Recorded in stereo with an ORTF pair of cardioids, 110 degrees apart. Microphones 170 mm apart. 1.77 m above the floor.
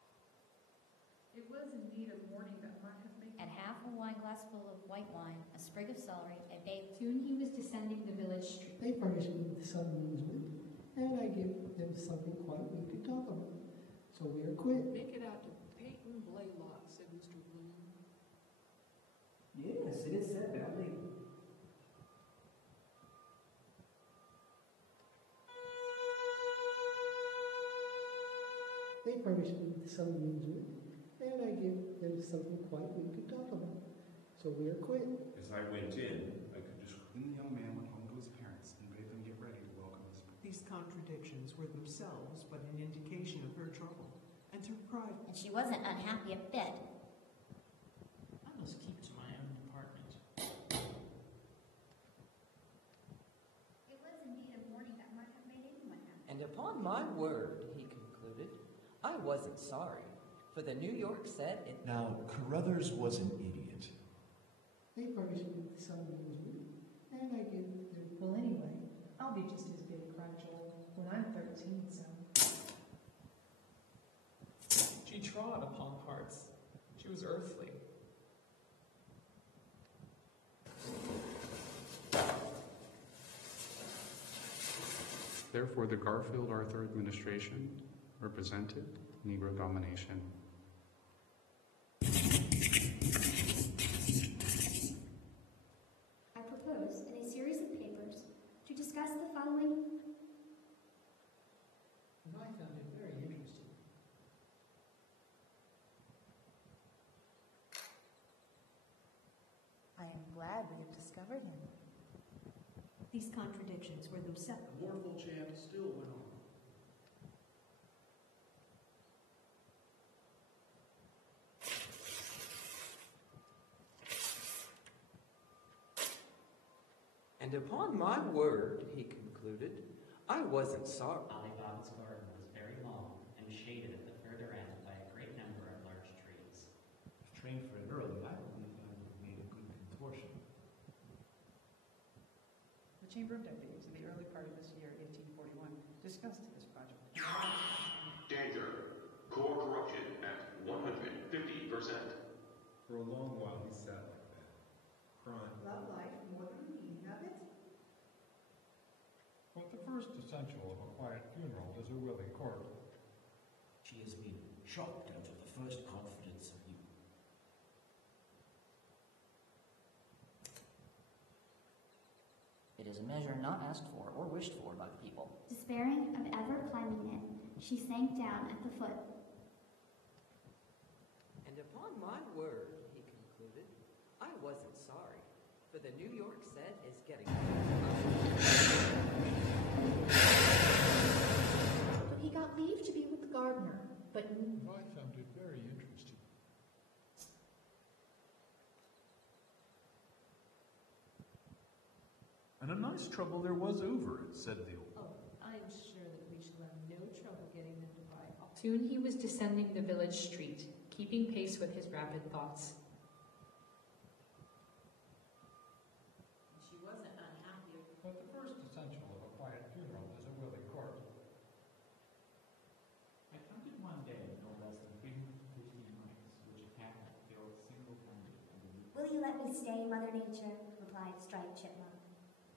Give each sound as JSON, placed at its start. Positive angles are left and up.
{"t": 1.3, "sound": "a woman speaking", "azimuth_deg": 65, "distance_m": 1.7}
{"t": 3.4, "sound": "a woman speaking", "azimuth_deg": 45, "distance_m": 0.7}
{"t": 6.9, "sound": "a woman speaking", "azimuth_deg": 55, "distance_m": 0.9}
{"t": 8.8, "sound": "a man speaking", "azimuth_deg": 55, "distance_m": 1.0}
{"t": 14.9, "sound": "a woman speaking", "azimuth_deg": 70, "distance_m": 0.8}
{"t": 19.5, "sound": "a man speaking", "azimuth_deg": 65, "distance_m": 1.6}
{"t": 25.5, "sound": "a violin", "azimuth_deg": 35, "distance_m": 0.6}
{"t": 29.1, "sound": "a man speaking", "azimuth_deg": -60, "distance_m": 0.6}
{"t": 35.4, "sound": "a man speaking", "azimuth_deg": 65, "distance_m": 1.7}
{"t": 37.1, "sound": "a man speaking", "azimuth_deg": -65, "distance_m": 1.0}
{"t": 40.4, "sound": "a woman speaking", "azimuth_deg": 50, "distance_m": 0.9}
{"t": 45.3, "sound": "a woman speaking", "azimuth_deg": 40, "distance_m": 0.7}
{"t": 48.5, "sound": "a woman speaking", "azimuth_deg": 65, "distance_m": 1.3}
{"t": 50.4, "sound": "writing", "azimuth_deg": -65, "distance_m": 0.9}
{"t": 53.9, "sound": "a woman speaking", "azimuth_deg": 70, "distance_m": 1.4}
{"t": 56.3, "sound": "a woman speaking", "azimuth_deg": -30, "distance_m": 0.5}
{"t": 61.8, "sound": "a man speaking", "azimuth_deg": -45, "distance_m": 0.6}
{"t": 65.0, "sound": "a man speaking", "azimuth_deg": 70, "distance_m": 1.4}
{"t": 68.2, "sound": "a woman speaking", "azimuth_deg": -65, "distance_m": 0.8}
{"t": 72.3, "sound": "crumpling", "azimuth_deg": 65, "distance_m": 0.7}
{"t": 75.1, "sound": "a woman speaking", "azimuth_deg": 65, "distance_m": 1.0}
{"t": 80.7, "sound": "tearing paper", "azimuth_deg": 65, "distance_m": 0.8}
{"t": 85.5, "sound": "a man speaking", "azimuth_deg": 70, "distance_m": 0.5}
{"t": 92.0, "sound": "writing", "azimuth_deg": 70, "distance_m": 0.5}
{"t": 96.3, "sound": "a woman speaking", "azimuth_deg": 60, "distance_m": 1.2}
{"t": 102.2, "sound": "a man speaking", "azimuth_deg": 70, "distance_m": 1.9}
{"t": 107.7, "sound": "a camera shutter", "azimuth_deg": 65, "distance_m": 0.8}
{"t": 110.0, "sound": "a woman speaking", "azimuth_deg": 20, "distance_m": 0.5}
{"t": 113.1, "sound": "a woman speaking", "azimuth_deg": 45, "distance_m": 0.8}
{"t": 114.7, "sound": "a man speaking", "azimuth_deg": 70, "distance_m": 1.8}
{"t": 121.6, "sound": "tearing paper", "azimuth_deg": -50, "distance_m": 0.5}
{"t": 127.4, "sound": "a woman speaking", "azimuth_deg": 70, "distance_m": 0.6}
{"t": 131.3, "sound": "a man speaking", "azimuth_deg": 70, "distance_m": 1.4}
{"t": 137.2, "sound": "a man speaking", "azimuth_deg": 65, "distance_m": 1.3}
{"t": 143.0, "sound": "a man speaking", "azimuth_deg": -65, "distance_m": 0.8}
{"t": 147.2, "sound": "an alarm", "azimuth_deg": 70, "distance_m": 1.9}
{"t": 152.9, "sound": "a man speaking", "azimuth_deg": 65, "distance_m": 1.6}
{"t": 155.6, "sound": "a woman speaking", "azimuth_deg": 70, "distance_m": 2.0}
{"t": 159.6, "sound": "a man speaking", "azimuth_deg": 60, "distance_m": 0.9}
{"t": 163.8, "sound": "a man speaking", "azimuth_deg": 65, "distance_m": 1.2}
{"t": 170.4, "sound": "a finger snap", "azimuth_deg": 70, "distance_m": 0.9}
{"t": 172.8, "sound": "a man speaking", "azimuth_deg": -30, "distance_m": 0.5}
{"t": 175.5, "sound": "a woman speaking", "azimuth_deg": 55, "distance_m": 1.0}
{"t": 181.4, "sound": "a woman speaking", "azimuth_deg": 60, "distance_m": 0.6}
{"t": 187.3, "sound": "breathing", "azimuth_deg": 60, "distance_m": 1.1}
{"t": 192.1, "sound": "a woman speaking", "azimuth_deg": -55, "distance_m": 0.5}
{"t": 194.6, "sound": "a man speaking", "azimuth_deg": 55, "distance_m": 0.6}
{"t": 197.2, "sound": "a whoosh", "azimuth_deg": -70, "distance_m": 0.9}
{"t": 202.6, "sound": "a man speaking", "azimuth_deg": 15, "distance_m": 0.5}
{"t": 205.0, "sound": "a woman speaking", "azimuth_deg": 45, "distance_m": 0.9}
{"t": 208.6, "sound": "a woman speaking", "azimuth_deg": 60, "distance_m": 0.7}
{"t": 216.5, "sound": "a woman speaking", "azimuth_deg": 70, "distance_m": 1.8}
{"t": 218.0, "sound": "a man speaking", "azimuth_deg": 70, "distance_m": 1.2}
{"t": 223.3, "sound": "a man speaking", "azimuth_deg": 60, "distance_m": 1.2}
{"t": 228.9, "sound": "a woman speaking", "azimuth_deg": 70, "distance_m": 1.3}